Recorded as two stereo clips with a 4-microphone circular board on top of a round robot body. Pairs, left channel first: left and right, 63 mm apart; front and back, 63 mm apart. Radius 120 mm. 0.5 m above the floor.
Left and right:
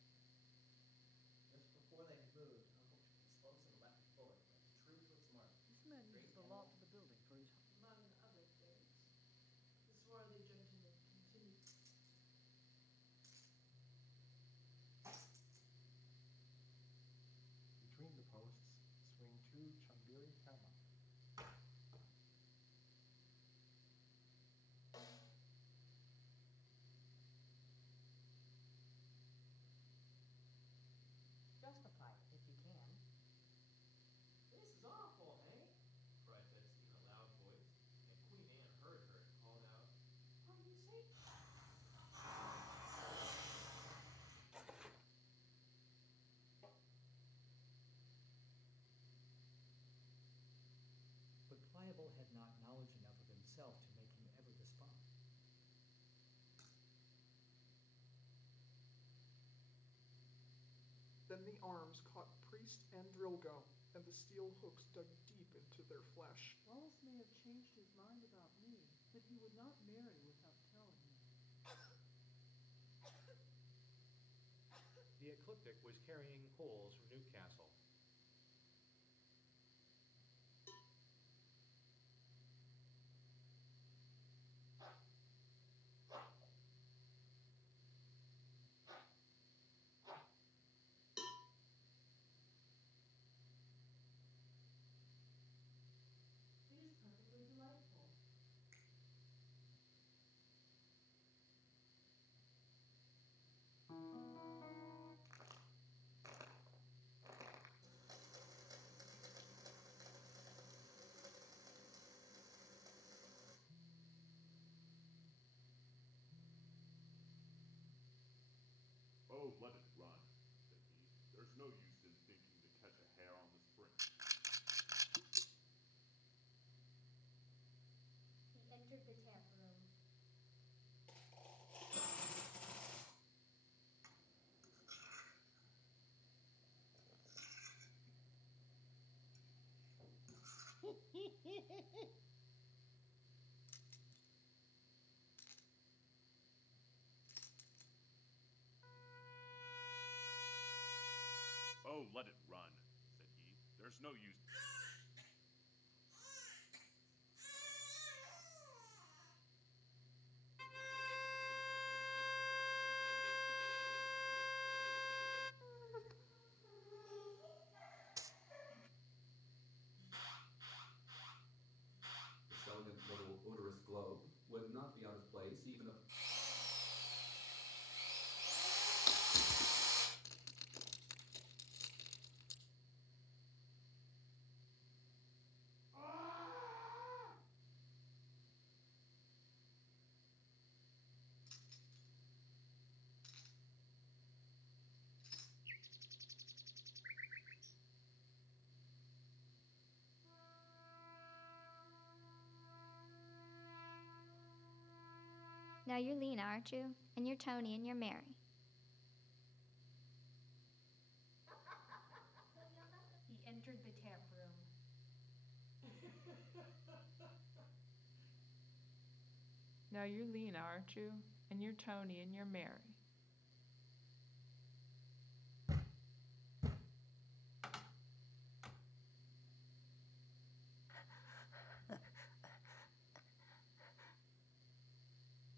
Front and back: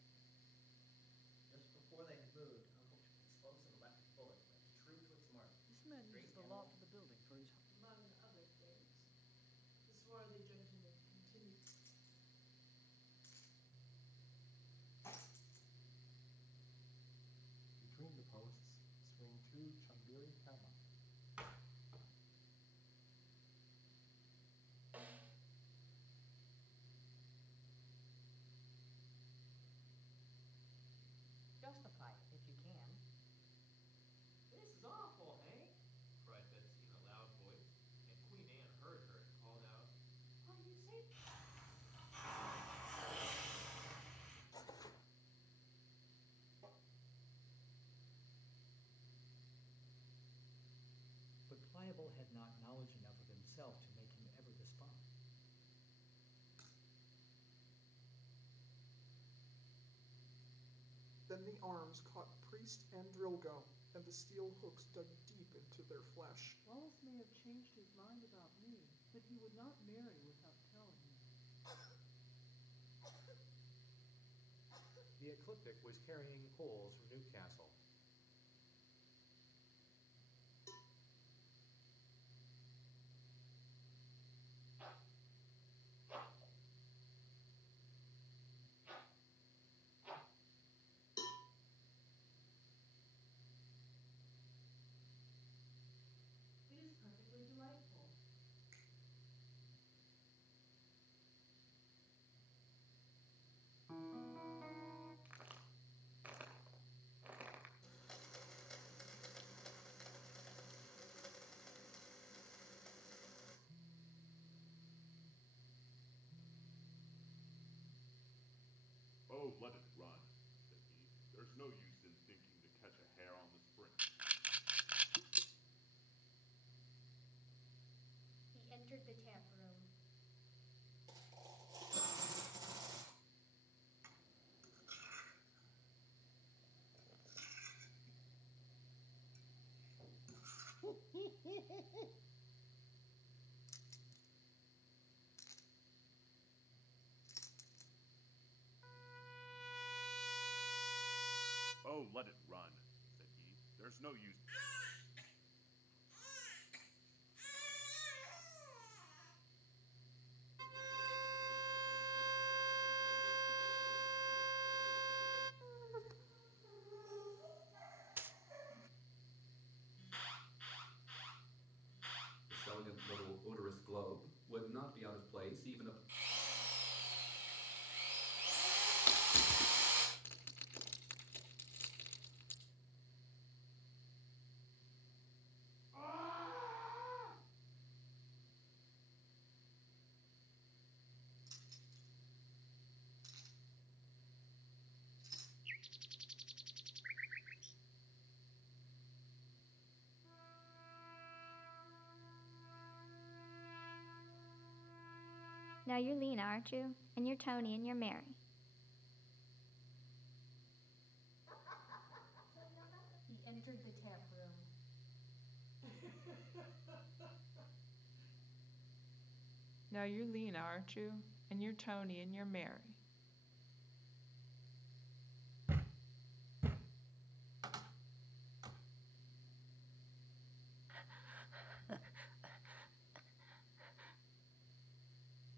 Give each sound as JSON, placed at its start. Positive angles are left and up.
{"t": 1.5, "sound": "a man speaking", "azimuth_deg": -95, "distance_m": 9.0}
{"t": 3.2, "sound": "a man speaking", "azimuth_deg": -80, "distance_m": 10.0}
{"t": 5.7, "sound": "a man speaking", "azimuth_deg": -110, "distance_m": 1.3}
{"t": 7.7, "sound": "a woman speaking", "azimuth_deg": -145, "distance_m": 9.0}
{"t": 11.6, "sound": "keys jangling", "azimuth_deg": -55, "distance_m": 5.0}
{"t": 15.0, "sound": "dishes clattering", "azimuth_deg": -50, "distance_m": 4.0}
{"t": 17.8, "sound": "a man speaking", "azimuth_deg": 15, "distance_m": 3.0}
{"t": 21.4, "sound": "a door slam", "azimuth_deg": -110, "distance_m": 4.5}
{"t": 24.9, "sound": "a snare drum", "azimuth_deg": 115, "distance_m": 0.9}
{"t": 31.6, "sound": "a man speaking", "azimuth_deg": 100, "distance_m": 3.0}
{"t": 34.5, "sound": "a man speaking", "azimuth_deg": -115, "distance_m": 7.0}
{"t": 41.1, "sound": "a hiss", "azimuth_deg": -90, "distance_m": 9.5}
{"t": 44.5, "sound": "tearing paper", "azimuth_deg": -15, "distance_m": 0.9}
{"t": 46.6, "sound": "tapping", "azimuth_deg": 160, "distance_m": 3.0}
{"t": 51.5, "sound": "a man speaking", "azimuth_deg": -50, "distance_m": 2.5}
{"t": 56.6, "sound": "a crack", "azimuth_deg": -125, "distance_m": 7.0}
{"t": 61.3, "sound": "a woman speaking", "azimuth_deg": 155, "distance_m": 1.7}
{"t": 66.7, "sound": "a woman speaking", "azimuth_deg": 45, "distance_m": 1.6}
{"t": 71.6, "sound": "a cough", "azimuth_deg": 10, "distance_m": 5.0}
{"t": 75.2, "sound": "a man speaking", "azimuth_deg": -30, "distance_m": 2.0}
{"t": 80.7, "sound": "a cowbell", "azimuth_deg": 35, "distance_m": 0.9}
{"t": 84.8, "sound": "a zipper", "azimuth_deg": -115, "distance_m": 9.0}
{"t": 91.2, "sound": "a cowbell", "azimuth_deg": -10, "distance_m": 2.0}
{"t": 96.7, "sound": "a woman speaking", "azimuth_deg": -105, "distance_m": 8.5}
{"t": 98.7, "sound": "a finger snap", "azimuth_deg": -135, "distance_m": 6.0}
{"t": 103.9, "sound": "a piano", "azimuth_deg": 95, "distance_m": 2.0}
{"t": 105.2, "sound": "a crack", "azimuth_deg": -115, "distance_m": 3.0}
{"t": 107.8, "sound": "a blender", "azimuth_deg": -80, "distance_m": 3.0}
{"t": 113.7, "sound": "a phone buzzing", "azimuth_deg": -120, "distance_m": 0.9}
{"t": 119.3, "sound": "a man speaking", "azimuth_deg": -60, "distance_m": 1.6}
{"t": 124.0, "sound": "breathing", "azimuth_deg": -115, "distance_m": 0.7}
{"t": 128.5, "sound": "a woman speaking", "azimuth_deg": -95, "distance_m": 4.0}
{"t": 131.1, "sound": "a dropped coin", "azimuth_deg": 160, "distance_m": 4.5}
{"t": 134.0, "sound": "cutlery clinking", "azimuth_deg": -130, "distance_m": 1.8}
{"t": 140.8, "sound": "laughter", "azimuth_deg": 10, "distance_m": 1.7}
{"t": 143.7, "sound": "keys jangling", "azimuth_deg": 35, "distance_m": 1.1}
{"t": 148.8, "sound": "a trumpet", "azimuth_deg": 85, "distance_m": 1.5}
{"t": 151.8, "sound": "a man speaking", "azimuth_deg": -175, "distance_m": 0.9}
{"t": 154.5, "sound": "a baby crying", "azimuth_deg": -75, "distance_m": 7.0}
{"t": 160.6, "sound": "a violin", "azimuth_deg": 180, "distance_m": 0.5}
{"t": 165.6, "sound": "laughter", "azimuth_deg": 160, "distance_m": 1.4}
{"t": 168.2, "sound": "a dropped coin", "azimuth_deg": -125, "distance_m": 0.6}
{"t": 170.0, "sound": "an alarm", "azimuth_deg": -75, "distance_m": 6.0}
{"t": 172.5, "sound": "a man speaking", "azimuth_deg": -95, "distance_m": 7.5}
{"t": 176.1, "sound": "a drill", "azimuth_deg": -125, "distance_m": 5.5}
{"t": 179.1, "sound": "crushing", "azimuth_deg": 55, "distance_m": 3.0}
{"t": 185.9, "sound": "a scream", "azimuth_deg": -105, "distance_m": 6.5}
{"t": 191.5, "sound": "keys jangling", "azimuth_deg": 165, "distance_m": 4.0}
{"t": 195.7, "sound": "a bird", "azimuth_deg": -105, "distance_m": 0.8}
{"t": 200.2, "sound": "a trumpet", "azimuth_deg": -70, "distance_m": 7.5}
{"t": 205.9, "sound": "a woman speaking", "azimuth_deg": 5, "distance_m": 0.7}
{"t": 211.5, "sound": "laughter", "azimuth_deg": -20, "distance_m": 3.0}
{"t": 213.3, "sound": "a woman speaking", "azimuth_deg": 5, "distance_m": 4.0}
{"t": 215.8, "sound": "a giggle", "azimuth_deg": -140, "distance_m": 8.5}
{"t": 219.9, "sound": "a woman speaking", "azimuth_deg": -60, "distance_m": 0.9}
{"t": 225.7, "sound": "a thud", "azimuth_deg": -125, "distance_m": 0.6}
{"t": 227.6, "sound": "a cupboard door", "azimuth_deg": -175, "distance_m": 1.0}
{"t": 230.9, "sound": "breathing", "azimuth_deg": 120, "distance_m": 0.9}